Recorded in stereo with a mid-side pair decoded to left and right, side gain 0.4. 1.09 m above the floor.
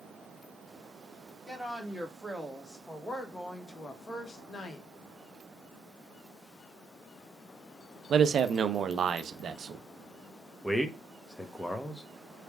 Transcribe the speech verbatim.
Get on your frills, for we're going to a first night. Let us have no more lies of that sort. Wait, said Quarles.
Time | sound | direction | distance
1.5 | a woman speaking | 5° left | 2.0 m
8.1 | a man speaking | 55° right | 0.6 m
10.6 | a man speaking | 20° left | 0.9 m